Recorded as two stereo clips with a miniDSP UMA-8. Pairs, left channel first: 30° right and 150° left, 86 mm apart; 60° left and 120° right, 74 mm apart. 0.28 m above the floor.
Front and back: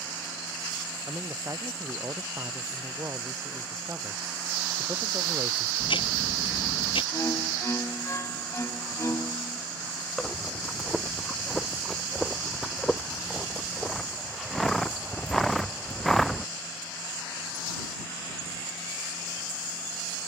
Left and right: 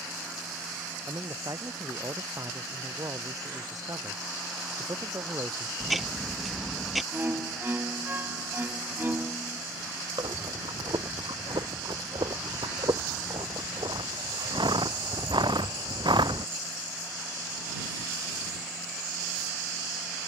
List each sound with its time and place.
1.1 s a man speaking: 155° right
5.8 s ticking: 30° right
7.1 s a violin: 70° right
10.2 s breathing: 120° right